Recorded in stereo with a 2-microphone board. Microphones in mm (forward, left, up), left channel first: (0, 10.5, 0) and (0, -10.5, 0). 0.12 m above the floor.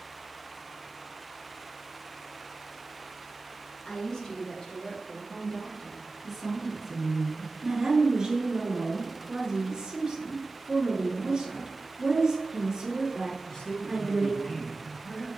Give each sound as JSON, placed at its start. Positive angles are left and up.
{"t": 3.9, "sound": "a woman speaking", "side_deg": 25, "distance_m": 1.1}
{"t": 6.2, "sound": "a woman speaking", "side_deg": -5, "distance_m": 1.0}
{"t": 7.6, "sound": "a woman speaking", "side_deg": -40, "distance_m": 1.4}
{"t": 13.4, "sound": "a man speaking", "side_deg": 35, "distance_m": 1.5}